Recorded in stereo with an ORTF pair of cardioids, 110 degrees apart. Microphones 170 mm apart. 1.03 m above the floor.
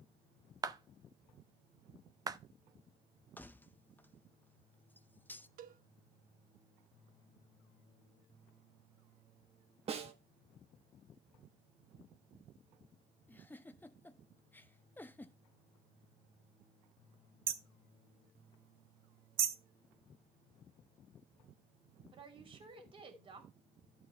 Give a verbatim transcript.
But are you sure it did, Doc?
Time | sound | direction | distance
0.6 | a clap | 25° right | 0.7 m
3.4 | keys jangling | 10° left | 0.5 m
5.6 | a cowbell | 55° right | 0.6 m
9.9 | a snare drum | 40° right | 1.4 m
13.3 | a giggle | 10° left | 0.6 m
17.5 | hammering | 65° right | 1.0 m
22.1 | a woman speaking | 30° right | 2.5 m